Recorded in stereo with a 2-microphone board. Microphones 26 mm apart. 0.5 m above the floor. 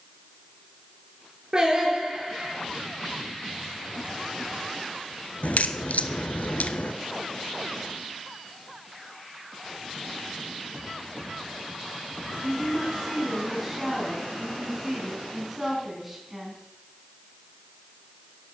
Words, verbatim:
You do not see in this shadow, you can see and selfish and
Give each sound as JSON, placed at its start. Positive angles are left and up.
{"t": 1.5, "sound": "singing", "side_deg": -30, "distance_m": 5.0}
{"t": 5.4, "sound": "a crack", "side_deg": 75, "distance_m": 1.1}
{"t": 12.4, "sound": "a woman speaking", "side_deg": -5, "distance_m": 4.0}